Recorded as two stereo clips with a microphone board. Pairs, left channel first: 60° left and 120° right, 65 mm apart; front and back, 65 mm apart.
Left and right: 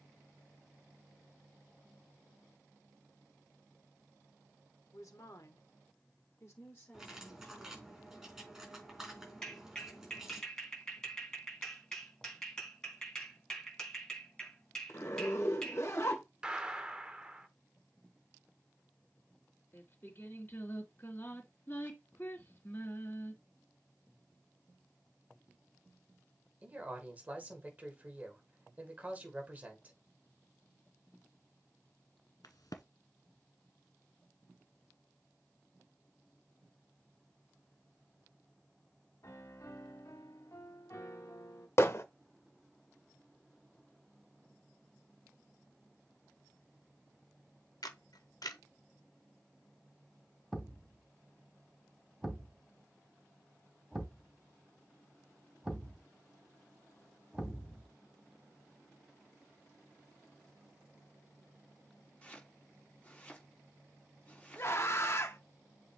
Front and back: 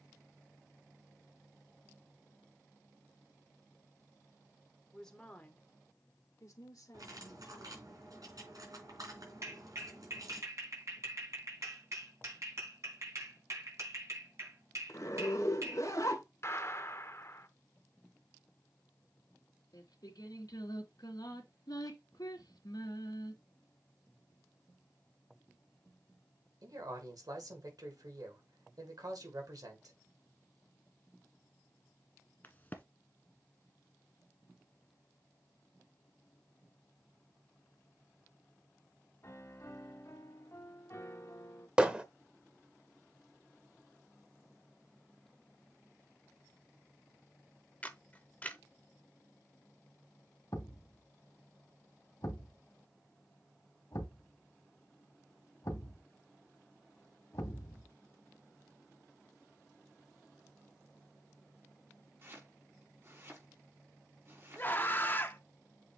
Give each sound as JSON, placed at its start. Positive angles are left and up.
{"t": 4.9, "sound": "a woman speaking", "azimuth_deg": 85, "distance_m": 1.5}
{"t": 6.9, "sound": "cutlery clinking", "azimuth_deg": 155, "distance_m": 3.5}
{"t": 9.4, "sound": "a clap", "azimuth_deg": 140, "distance_m": 4.0}
{"t": 14.9, "sound": "a zipper", "azimuth_deg": 25, "distance_m": 2.5}
{"t": 16.4, "sound": "a gunshot", "azimuth_deg": -45, "distance_m": 1.0}
{"t": 19.7, "sound": "singing", "azimuth_deg": 5, "distance_m": 2.5}
{"t": 26.6, "sound": "a man speaking", "azimuth_deg": 175, "distance_m": 3.0}
{"t": 32.4, "sound": "a crack", "azimuth_deg": 60, "distance_m": 1.3}
{"t": 39.2, "sound": "a piano", "azimuth_deg": 35, "distance_m": 1.0}
{"t": 41.8, "sound": "hammering", "azimuth_deg": 105, "distance_m": 0.9}
{"t": 47.8, "sound": "a camera shutter", "azimuth_deg": 65, "distance_m": 0.7}
{"t": 50.5, "sound": "a thud", "azimuth_deg": -40, "distance_m": 2.0}
{"t": 62.2, "sound": "chopping", "azimuth_deg": 130, "distance_m": 5.0}
{"t": 64.6, "sound": "a scream", "azimuth_deg": 40, "distance_m": 1.2}